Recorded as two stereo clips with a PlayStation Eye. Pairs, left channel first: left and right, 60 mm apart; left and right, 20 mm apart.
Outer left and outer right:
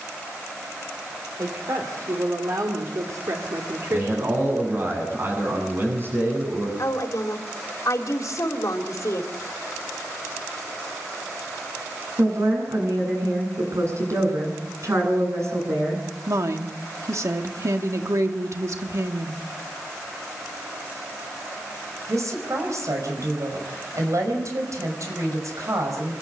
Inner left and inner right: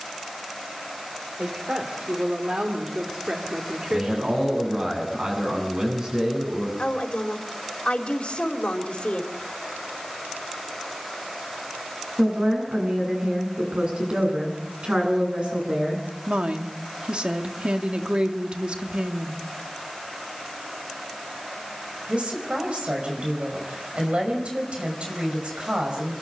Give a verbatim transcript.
I trust you will allow me to express my contrition. They had all arrived either on Wednesday or... Oh, Adele, I do so long to see it. Silver, on the other hand, would post to Dover. Chartle will wrestle there. Mine, he said, handing it gravely to his companion. This surprised Sergeant Doolittle and led him to attempt to read its cause in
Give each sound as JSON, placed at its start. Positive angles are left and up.
{"t": 1.4, "sound": "a woman speaking", "side_deg": -75, "distance_m": 3.5}
{"t": 3.9, "sound": "a man speaking", "side_deg": -40, "distance_m": 8.0}
{"t": 6.8, "sound": "a woman speaking", "side_deg": 65, "distance_m": 2.5}
{"t": 12.2, "sound": "a woman speaking", "side_deg": -55, "distance_m": 8.0}
{"t": 16.3, "sound": "a woman speaking", "side_deg": -65, "distance_m": 2.0}
{"t": 22.1, "sound": "a woman speaking", "side_deg": -65, "distance_m": 5.0}